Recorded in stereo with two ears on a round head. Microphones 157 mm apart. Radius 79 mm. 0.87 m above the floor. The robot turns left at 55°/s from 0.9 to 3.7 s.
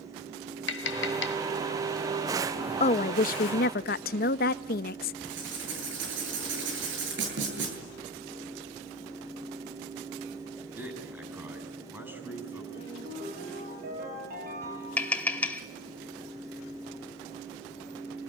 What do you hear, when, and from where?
0.7 s tapping: 75° left (ahead or behind), 1.0 m; by 1.4 s 60° left (ahead or behind), 1.0 m
2.8 s a woman speaking: 135° left, 0.6 m; by 5.1 s 85° left, 0.6 m
5.2 s writing: 70° right (ahead or behind), 9.5 m
10.8 s a man speaking: 15° right (ahead or behind), 6.5 m
12.7 s a ringtone: 50° right (ahead or behind), 8.5 m
15.0 s tapping: 10° left (ahead or behind), 1.9 m